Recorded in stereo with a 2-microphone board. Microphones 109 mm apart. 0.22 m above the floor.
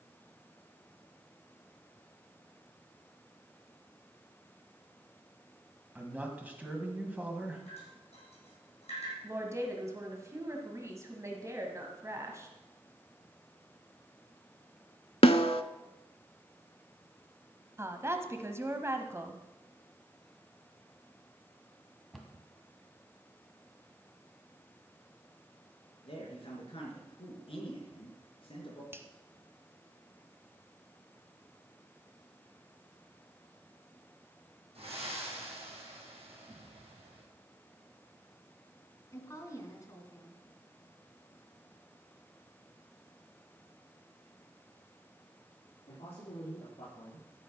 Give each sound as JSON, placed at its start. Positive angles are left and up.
{"t": 6.0, "sound": "a man speaking", "side_deg": -15, "distance_m": 1.8}
{"t": 7.7, "sound": "dripping", "side_deg": 75, "distance_m": 6.5}
{"t": 9.2, "sound": "a woman speaking", "side_deg": -30, "distance_m": 1.5}
{"t": 15.2, "sound": "a snare drum", "side_deg": 70, "distance_m": 0.6}
{"t": 17.8, "sound": "a woman speaking", "side_deg": -25, "distance_m": 1.0}
{"t": 22.1, "sound": "a cupboard door", "side_deg": 0, "distance_m": 1.4}
{"t": 26.0, "sound": "a man speaking", "side_deg": 55, "distance_m": 4.0}
{"t": 28.9, "sound": "a finger snap", "side_deg": -25, "distance_m": 1.0}
{"t": 34.8, "sound": "breathing", "side_deg": -70, "distance_m": 3.0}
{"t": 39.1, "sound": "a woman speaking", "side_deg": 30, "distance_m": 2.5}
{"t": 45.9, "sound": "a man speaking", "side_deg": 70, "distance_m": 5.0}